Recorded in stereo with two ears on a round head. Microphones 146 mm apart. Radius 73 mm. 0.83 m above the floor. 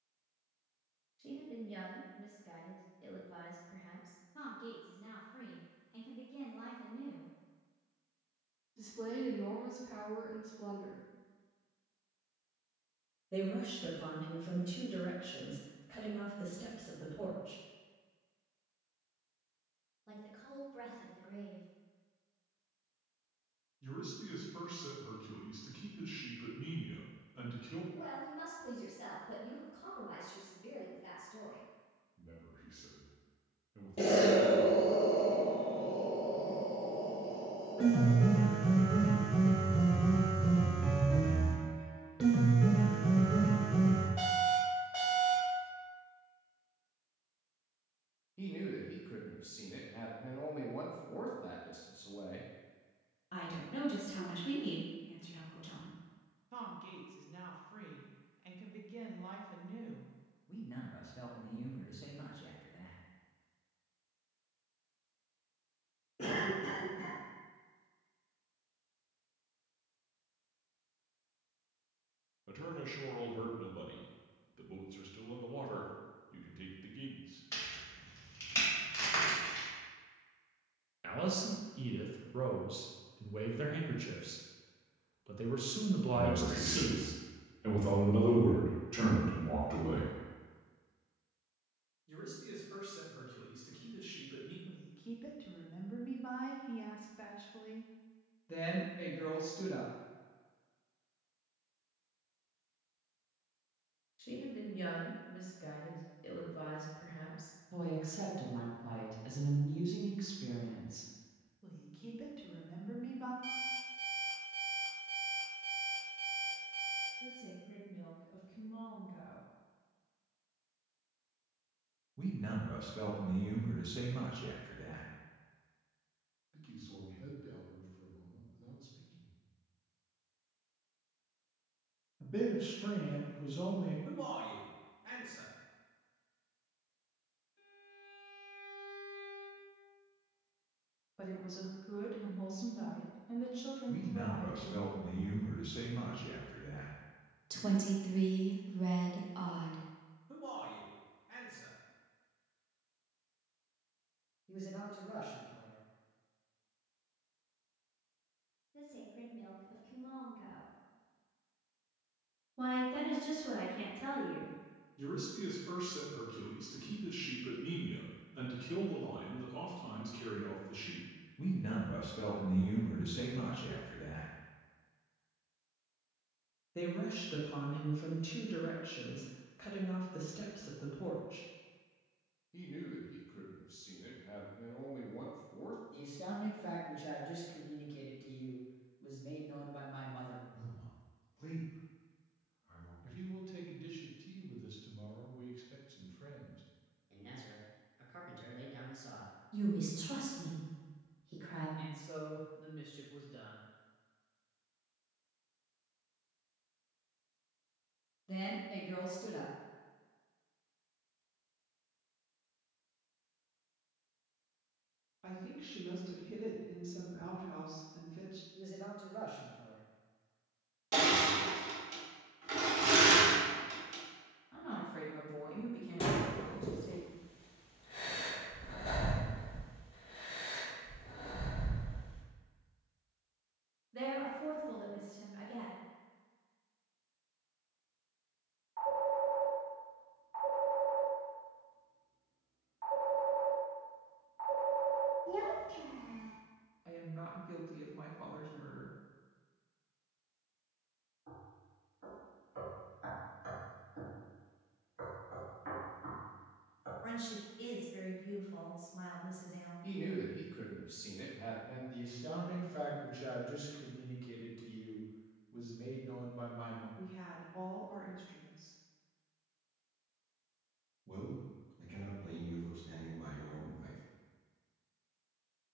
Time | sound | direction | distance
1.2 | a woman speaking | centre (ahead or behind) | 0.9 m
4.3 | a woman speaking | 20° left (ahead or behind) | 0.6 m
8.8 | a woman speaking | 40° right (ahead or behind) | 2.0 m
13.3 | a woman speaking | 5° right (ahead or behind) | 1.3 m
20.1 | a woman speaking | centre (ahead or behind) | 1.0 m
23.8 | a man speaking | 10° right (ahead or behind) | 1.1 m
27.9 | a woman speaking | 40° left (ahead or behind) | 1.2 m
32.2 | a man speaking | 30° right (ahead or behind) | 0.6 m
34.0 | an explosion | 35° left (ahead or behind) | 0.7 m
37.8 | a piano | centre (ahead or behind) | 0.8 m
44.2 | an alarm | 10° right (ahead or behind) | 1.5 m
48.4 | a man speaking | 15° left (ahead or behind) | 0.5 m
53.3 | a woman speaking | 40° left (ahead or behind) | 0.8 m
56.5 | a woman speaking | 45° right (ahead or behind) | 0.6 m
60.5 | a man speaking | 20° left (ahead or behind) | 0.6 m
66.2 | a cough | 40° left (ahead or behind) | 0.8 m
72.5 | a man speaking | 55° right (ahead or behind) | 0.7 m
77.5 | a crack | 20° left (ahead or behind) | 0.9 m
81.0 | a man speaking | 35° right (ahead or behind) | 0.6 m
86.1 | a man speaking | 30° right (ahead or behind) | 1.4 m
92.1 | a man speaking | 75° right (ahead or behind) | 1.6 m
94.7 | a woman speaking | 10° left (ahead or behind) | 0.5 m
98.5 | a woman speaking | 10° left (ahead or behind) | 0.7 m
104.2 | a woman speaking | 55° left (ahead or behind) | 0.8 m
107.7 | a woman speaking | 55° right (ahead or behind) | 1.0 m
111.6 | a woman speaking | 5° right (ahead or behind) | 0.9 m
113.4 | an alarm clock | 80° right | 0.9 m
117.2 | a woman speaking | 55° left (ahead or behind) | 1.1 m
122.2 | a man speaking | 25° right (ahead or behind) | 0.7 m
126.5 | a man speaking | 55° right (ahead or behind) | 1.2 m
132.2 | a man speaking | 5° right (ahead or behind) | 1.1 m
134.1 | a man speaking | 30° right (ahead or behind) | 0.9 m
137.6 | a violin | 70° left (ahead or behind) | 0.9 m
141.2 | a woman speaking | 5° right (ahead or behind) | 1.0 m
143.9 | a man speaking | 30° left (ahead or behind) | 0.7 m
147.5 | a woman speaking | 30° right (ahead or behind) | 0.6 m
150.3 | a man speaking | 40° right (ahead or behind) | 1.5 m
154.5 | a man speaking | centre (ahead or behind) | 0.9 m
158.7 | a woman speaking | 50° left (ahead or behind) | 0.8 m
162.6 | a woman speaking | 30° right (ahead or behind) | 1.7 m
165.0 | a man speaking | 45° right (ahead or behind) | 1.6 m
171.4 | a man speaking | 40° left (ahead or behind) | 0.5 m
176.8 | a woman speaking | 15° left (ahead or behind) | 0.7 m
182.5 | a man speaking | 20° left (ahead or behind) | 0.6 m
185.9 | a man speaking | 35° left (ahead or behind) | 1.1 m
190.5 | a man speaking | 20° left (ahead or behind) | 1.2 m
193.0 | a man speaking | 50° right (ahead or behind) | 0.7 m
197.1 | a man speaking | 50° right (ahead or behind) | 1.1 m
199.5 | a woman speaking | 70° right (ahead or behind) | 1.1 m
201.8 | a man speaking | 25° right (ahead or behind) | 0.9 m
208.3 | a woman speaking | 30° left (ahead or behind) | 0.6 m
215.2 | a woman speaking | 55° right (ahead or behind) | 1.3 m
218.5 | a man speaking | 35° right (ahead or behind) | 1.8 m
220.9 | crushing | 50° right (ahead or behind) | 0.9 m
224.5 | a woman speaking | 10° left (ahead or behind) | 1.0 m
226.0 | breathing | 35° left (ahead or behind) | 0.5 m
233.9 | a woman speaking | 65° right (ahead or behind) | 0.8 m
238.8 | a phone ringing | 55° right (ahead or behind) | 1.8 m
245.3 | a child speaking | 10° right (ahead or behind) | 1.0 m
246.8 | a woman speaking | 10° right (ahead or behind) | 1.4 m
251.3 | knocking | 55° right (ahead or behind) | 1.9 m
257.0 | a woman speaking | 70° left (ahead or behind) | 1.0 m
259.8 | a man speaking | 15° left (ahead or behind) | 0.9 m
261.9 | a man speaking | 65° right (ahead or behind) | 1.3 m
267.0 | a woman speaking | 5° right (ahead or behind) | 1.3 m
271.1 | a man speaking | 45° right (ahead or behind) | 1.1 m